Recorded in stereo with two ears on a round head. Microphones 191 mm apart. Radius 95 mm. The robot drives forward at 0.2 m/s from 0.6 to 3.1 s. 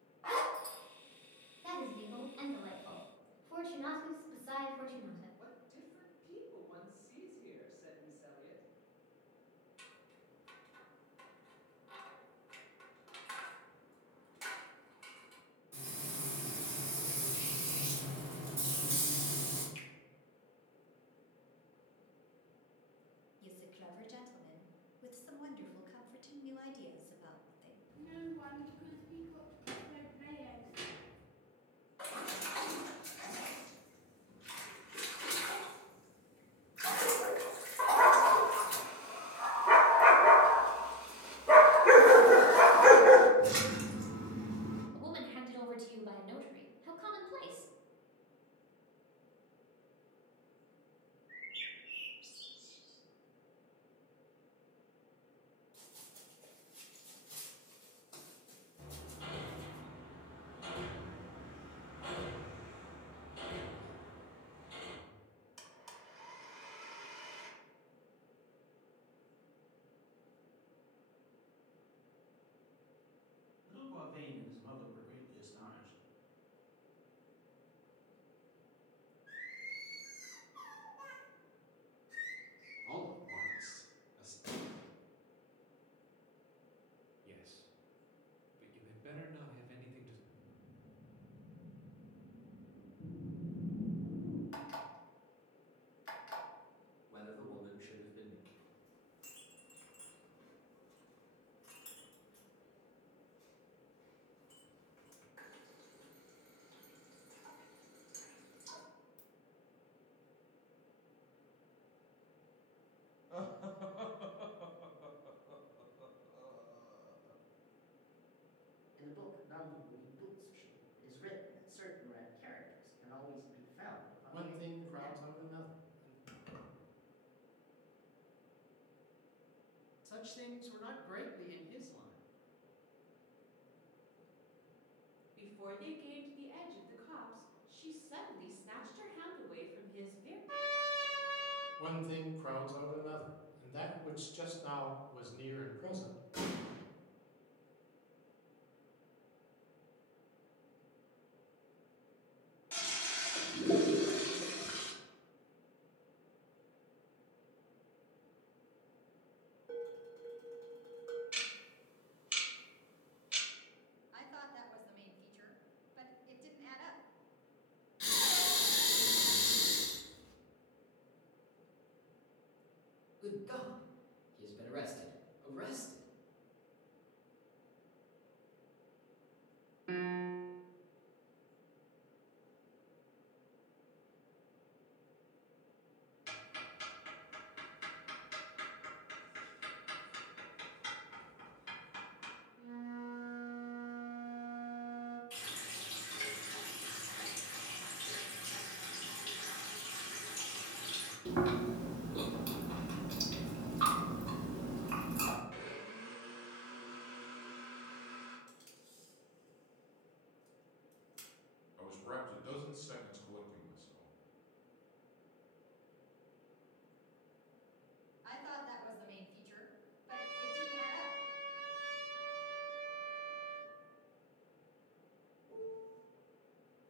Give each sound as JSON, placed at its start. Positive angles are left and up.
{"t": 0.2, "sound": "a zipper", "side_deg": 5, "distance_m": 1.0}
{"t": 1.6, "sound": "a woman speaking", "side_deg": -25, "distance_m": 1.2}
{"t": 5.4, "sound": "a woman speaking", "side_deg": 15, "distance_m": 1.6}
{"t": 9.8, "sound": "scissors", "side_deg": 0, "distance_m": 0.5}
{"t": 15.7, "sound": "frying", "side_deg": -10, "distance_m": 1.1}
{"t": 19.8, "sound": "a finger snap", "side_deg": 30, "distance_m": 0.8}
{"t": 23.4, "sound": "a woman speaking", "side_deg": 60, "distance_m": 0.6}
{"t": 27.9, "sound": "a child speaking", "side_deg": -65, "distance_m": 0.9}
{"t": 32.0, "sound": "a splash", "side_deg": 5, "distance_m": 1.5}
{"t": 37.8, "sound": "a dog barking", "side_deg": -5, "distance_m": 0.6}
{"t": 43.4, "sound": "a splash", "side_deg": -40, "distance_m": 1.3}
{"t": 44.9, "sound": "a woman speaking", "side_deg": -25, "distance_m": 0.6}
{"t": 51.3, "sound": "a bird", "side_deg": 20, "distance_m": 1.6}
{"t": 55.7, "sound": "running footsteps", "side_deg": -25, "distance_m": 1.2}
{"t": 58.8, "sound": "hammering", "side_deg": 20, "distance_m": 1.3}
{"t": 65.6, "sound": "a blender", "side_deg": 0, "distance_m": 0.6}
{"t": 73.7, "sound": "a man speaking", "side_deg": -25, "distance_m": 1.2}
{"t": 79.3, "sound": "singing", "side_deg": -5, "distance_m": 1.5}
{"t": 82.8, "sound": "a man speaking", "side_deg": 50, "distance_m": 1.9}
{"t": 84.4, "sound": "an explosion", "side_deg": 55, "distance_m": 0.7}
{"t": 87.2, "sound": "a man speaking", "side_deg": -35, "distance_m": 0.5}
{"t": 90.3, "sound": "a whoosh", "side_deg": 25, "distance_m": 1.9}
{"t": 93.0, "sound": "a whoosh", "side_deg": 50, "distance_m": 1.2}
{"t": 94.5, "sound": "an alarm clock", "side_deg": 60, "distance_m": 1.3}
{"t": 97.1, "sound": "a man speaking", "side_deg": 15, "distance_m": 1.0}
{"t": 98.5, "sound": "a clink", "side_deg": 35, "distance_m": 1.5}
{"t": 105.4, "sound": "a running tap", "side_deg": -15, "distance_m": 1.1}
{"t": 109.2, "sound": "a ringtone", "side_deg": 65, "distance_m": 1.0}
{"t": 113.3, "sound": "laughter", "side_deg": 0, "distance_m": 0.6}
{"t": 119.0, "sound": "a man speaking", "side_deg": 45, "distance_m": 1.6}
{"t": 124.3, "sound": "a man speaking", "side_deg": -65, "distance_m": 0.8}
{"t": 126.3, "sound": "keys jangling", "side_deg": 65, "distance_m": 0.7}
{"t": 130.1, "sound": "a woman speaking", "side_deg": 60, "distance_m": 0.6}
{"t": 135.4, "sound": "a woman speaking", "side_deg": -35, "distance_m": 1.0}
{"t": 140.5, "sound": "a trumpet", "side_deg": -20, "distance_m": 0.7}
{"t": 141.8, "sound": "a man speaking", "side_deg": 25, "distance_m": 0.7}
{"t": 146.3, "sound": "an explosion", "side_deg": 15, "distance_m": 1.5}
{"t": 152.7, "sound": "a toilet flushing", "side_deg": 10, "distance_m": 0.6}
{"t": 159.7, "sound": "dishes clattering", "side_deg": -15, "distance_m": 0.8}
{"t": 161.3, "sound": "ticking", "side_deg": -5, "distance_m": 0.6}
{"t": 164.1, "sound": "a woman speaking", "side_deg": -55, "distance_m": 0.5}
{"t": 168.0, "sound": "breathing", "side_deg": 65, "distance_m": 0.6}
{"t": 173.2, "sound": "a man speaking", "side_deg": 0, "distance_m": 1.6}
{"t": 179.9, "sound": "a piano", "side_deg": -40, "distance_m": 0.5}
{"t": 186.3, "sound": "ticking", "side_deg": 50, "distance_m": 1.5}
{"t": 192.6, "sound": "a flute", "side_deg": -70, "distance_m": 0.7}
{"t": 195.3, "sound": "a running tap", "side_deg": 35, "distance_m": 1.7}
{"t": 201.2, "sound": "chewing", "side_deg": -70, "distance_m": 0.9}
{"t": 205.5, "sound": "a blender", "side_deg": -45, "distance_m": 1.1}
{"t": 208.5, "sound": "tape being pulled", "side_deg": -5, "distance_m": 1.7}
{"t": 211.8, "sound": "a man speaking", "side_deg": 50, "distance_m": 1.1}
{"t": 218.2, "sound": "a woman speaking", "side_deg": -65, "distance_m": 1.1}
{"t": 220.1, "sound": "a trumpet", "side_deg": -50, "distance_m": 1.2}
{"t": 225.5, "sound": "a piano", "side_deg": 5, "distance_m": 1.7}